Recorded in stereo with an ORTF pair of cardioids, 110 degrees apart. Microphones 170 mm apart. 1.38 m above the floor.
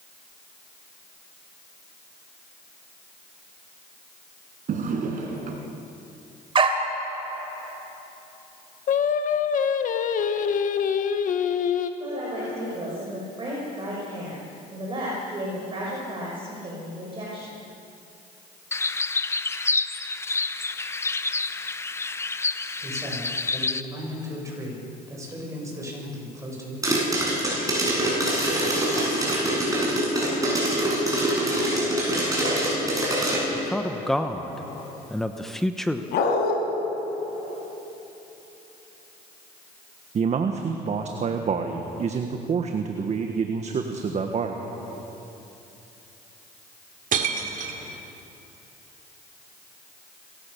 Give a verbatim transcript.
He said that he would climb into a tree that stood against the shanty close to the He thought of God and of the future. The amount of heat lost by a body is in proportion to the radiating surface of that body.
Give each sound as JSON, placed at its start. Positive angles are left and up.
{"t": 4.7, "sound": "a drawer", "azimuth_deg": -55, "distance_m": 3.5}
{"t": 6.5, "sound": "a dog barking", "azimuth_deg": -35, "distance_m": 2.5}
{"t": 8.9, "sound": "singing", "azimuth_deg": 50, "distance_m": 1.4}
{"t": 12.0, "sound": "a woman speaking", "azimuth_deg": -30, "distance_m": 6.0}
{"t": 18.7, "sound": "a bird", "azimuth_deg": 15, "distance_m": 0.8}
{"t": 22.8, "sound": "a man speaking", "azimuth_deg": -20, "distance_m": 8.0}
{"t": 26.8, "sound": "a pop", "azimuth_deg": -20, "distance_m": 8.5}
{"t": 33.5, "sound": "a man speaking", "azimuth_deg": 0, "distance_m": 1.0}
{"t": 36.1, "sound": "a dog barking", "azimuth_deg": 70, "distance_m": 5.0}
{"t": 40.1, "sound": "a man speaking", "azimuth_deg": -45, "distance_m": 1.5}
{"t": 47.1, "sound": "breaking glass", "azimuth_deg": -55, "distance_m": 2.0}